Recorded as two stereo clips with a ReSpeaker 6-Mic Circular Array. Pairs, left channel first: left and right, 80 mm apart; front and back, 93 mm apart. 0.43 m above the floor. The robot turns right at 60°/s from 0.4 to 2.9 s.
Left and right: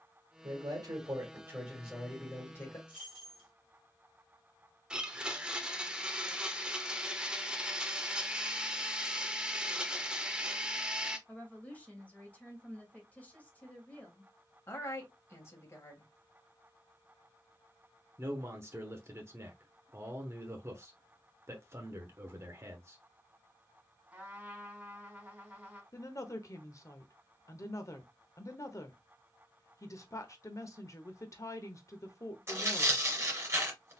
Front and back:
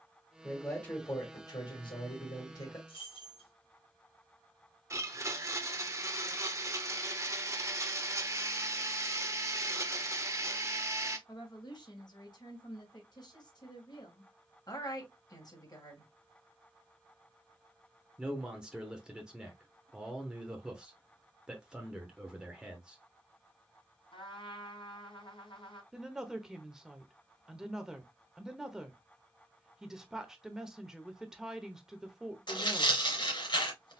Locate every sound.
0.4 s a man speaking: 95° right, 2 m; by 2.8 s 45° left, 2 m
2.9 s keys jangling: 15° right, 2 m
4.9 s a blender: 160° right, 0.8 m
11.3 s a woman speaking: 25° left, 2 m
14.7 s a woman speaking: 40° left, 1.9 m
18.2 s a man speaking: 105° right, 0.9 m
24.1 s a trumpet: 20° right, 3.5 m
25.9 s a woman speaking: 100° left, 1.0 m
32.5 s tearing paper: 35° right, 2.5 m